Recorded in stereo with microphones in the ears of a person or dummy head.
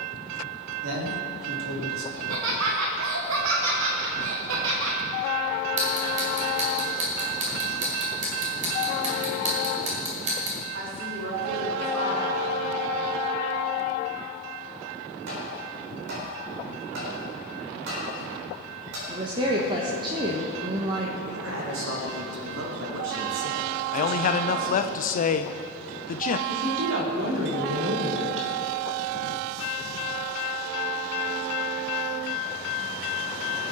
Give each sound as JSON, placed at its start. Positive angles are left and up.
{"t": 0.8, "sound": "a man speaking", "side_deg": -85, "distance_m": 2.5}
{"t": 2.1, "sound": "laughter", "side_deg": -70, "distance_m": 1.2}
{"t": 5.8, "sound": "ticking", "side_deg": -40, "distance_m": 1.8}
{"t": 10.7, "sound": "a woman speaking", "side_deg": -85, "distance_m": 4.0}
{"t": 15.3, "sound": "tapping", "side_deg": -65, "distance_m": 4.0}
{"t": 19.1, "sound": "a woman speaking", "side_deg": -25, "distance_m": 1.2}
{"t": 21.2, "sound": "a man speaking", "side_deg": -70, "distance_m": 2.5}
{"t": 23.9, "sound": "a man speaking", "side_deg": 45, "distance_m": 0.7}
{"t": 26.5, "sound": "a woman speaking", "side_deg": -75, "distance_m": 3.0}